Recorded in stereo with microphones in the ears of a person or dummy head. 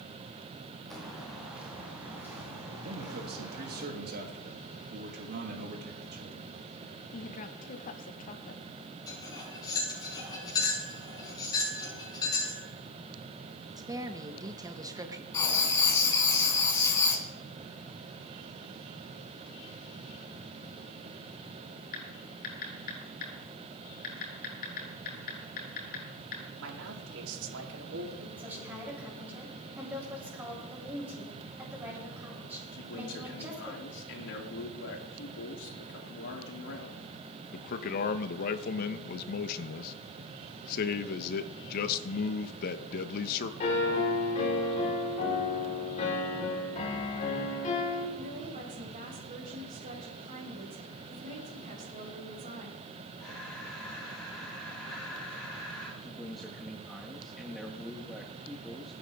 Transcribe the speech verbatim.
One cook sent three servants after them, who were to run and overtake the children. He had drunk two cups of chocolate. Spare me a detailed description. What's called a community at the Redmond College. Wings are testimonies, and their blue-black pupils become large and round. The crooked arm of the rifleman was motionless, save as it just moved that deadly circle. Made like some vast virgin stretch of pine woods, with made to textile in design. The wings are coming eyes, and their blue-black pupils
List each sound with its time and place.
0.9 s footsteps: 5° left (ahead or behind), 3.5 m; by 3.8 s 15° right (ahead or behind), 4.5 m
2.8 s a man speaking: 45° right (ahead or behind), 2.5 m
7.1 s a woman speaking: 40° left (ahead or behind), 1.4 m
9.1 s cutlery clinking: 20° left (ahead or behind), 7 m
13.8 s a woman speaking: 15° right (ahead or behind), 1.1 m
15.3 s writing: 10° left (ahead or behind), 3 m
21.9 s typing on a keyboard: 50° left (ahead or behind), 8.5 m
26.6 s a man speaking: 75° right (ahead or behind), 3.5 m
28.4 s a woman speaking: 10° right (ahead or behind), 8.5 m
32.7 s a man speaking: 65° left (ahead or behind), 3 m
37.5 s a man speaking: 50° left (ahead or behind), 1.0 m
43.6 s a piano: 35° left (ahead or behind), 4.5 m
48.2 s a woman speaking: 40° right (ahead or behind), 6.5 m
53.2 s breathing: 5° left (ahead or behind), 6.5 m
56.0 s a man speaking: centre (ahead or behind), 1.5 m